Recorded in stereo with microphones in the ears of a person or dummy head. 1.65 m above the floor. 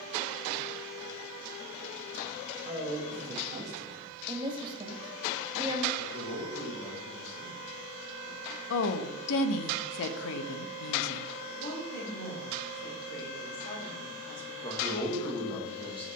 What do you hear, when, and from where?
2.6 s a man speaking: 40° right (ahead or behind), 1.7 m
4.3 s a woman speaking: 25° right (ahead or behind), 1.7 m
6.0 s a man speaking: 45° left (ahead or behind), 1.8 m
8.7 s a woman speaking: 65° left (ahead or behind), 0.7 m
11.5 s a woman speaking: 40° left (ahead or behind), 3 m
14.6 s a man speaking: 20° left (ahead or behind), 2 m